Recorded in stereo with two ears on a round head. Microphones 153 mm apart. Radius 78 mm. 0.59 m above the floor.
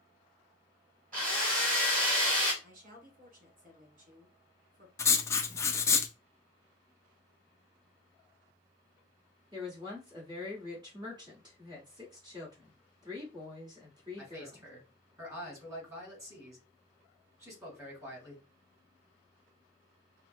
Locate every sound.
1.1 s a drill: 50° right (ahead or behind), 3 m
2.6 s a woman speaking: 55° right (ahead or behind), 1.7 m
5.0 s writing: 15° left (ahead or behind), 0.6 m
9.5 s a woman speaking: 25° right (ahead or behind), 1.5 m
14.2 s a man speaking: 20° right (ahead or behind), 2.5 m